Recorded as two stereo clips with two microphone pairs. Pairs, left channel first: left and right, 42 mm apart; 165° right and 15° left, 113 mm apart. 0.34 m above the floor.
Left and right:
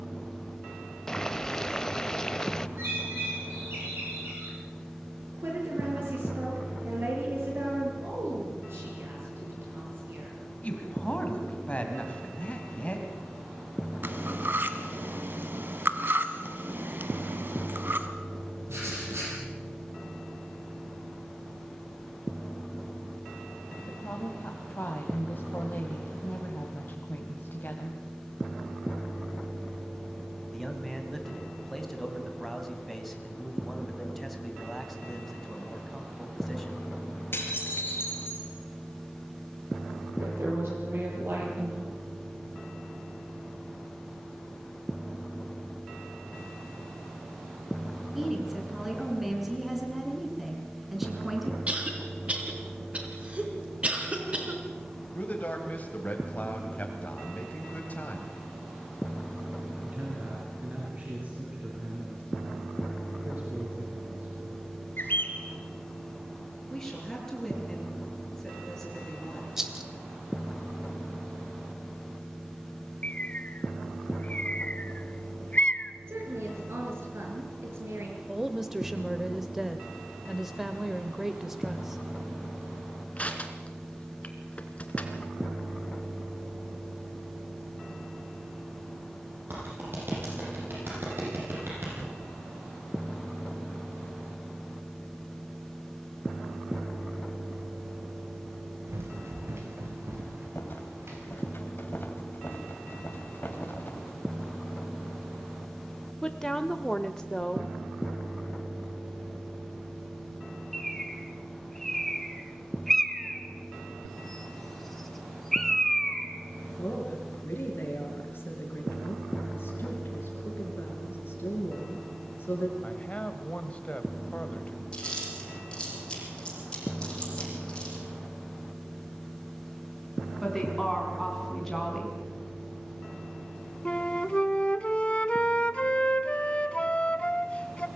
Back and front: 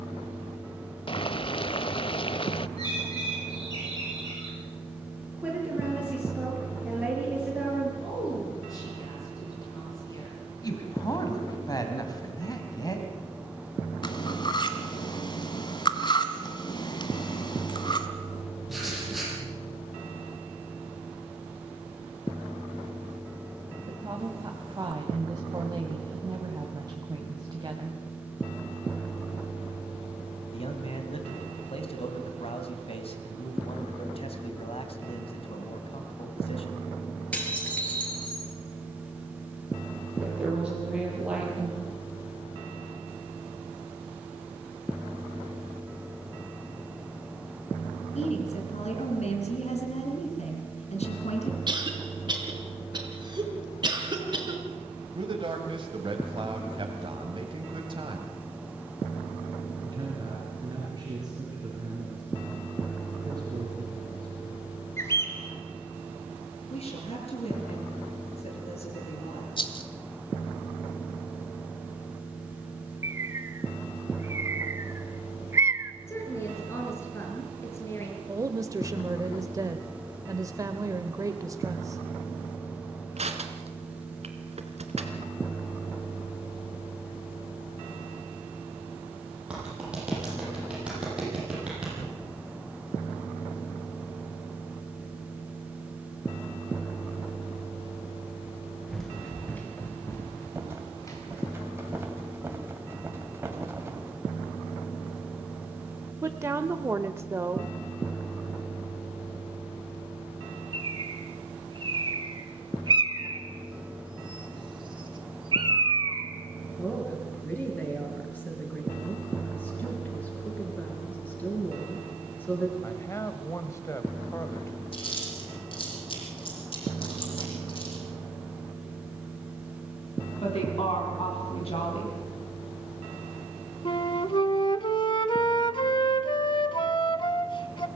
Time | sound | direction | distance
1.1 | boiling | 165° left | 0.6 m
2.8 | a bird | 115° right | 7 m
5.2 | a woman speaking | 65° right | 8 m
8.0 | a woman speaking | 110° right | 9 m
10.6 | a man speaking | 145° left | 3 m
14.0 | cutlery clinking | 120° right | 1.4 m
18.7 | writing | 75° right | 7 m
23.9 | a woman speaking | 65° left | 1.9 m
30.5 | a man speaking | 175° left | 3 m
37.3 | dishes clattering | 115° left | 5 m
40.2 | a woman speaking | 70° right | 7.5 m
48.1 | a woman speaking | 175° right | 4 m
51.7 | a cough | 35° right | 4 m
55.1 | a man speaking | 45° left | 2 m
59.8 | a man speaking | 40° right | 5 m
65.0 | a bird | 125° left | 2 m
66.7 | a woman speaking | 170° left | 7 m
69.6 | a rattle | 165° right | 1.5 m
73.0 | a bird | 65° left | 0.6 m
76.1 | a woman speaking | 100° right | 5 m
78.3 | a woman speaking | 15° right | 1.1 m
83.2 | crushing | 30° left | 2.0 m
89.5 | a clap | 70° right | 9 m
92.0 | a cupboard door | 165° right | 6 m
98.9 | running footsteps | 80° right | 3 m
100.5 | a rattle | 80° left | 2.5 m
106.2 | a woman speaking | 35° left | 0.9 m
110.7 | a bird | 5° left | 1.7 m
116.8 | a woman speaking | 120° left | 5 m
122.8 | a man speaking | 140° left | 1.6 m
124.9 | chewing | 155° left | 5.5 m
130.4 | a woman speaking | 170° left | 3.5 m
133.8 | a flute | 150° left | 0.6 m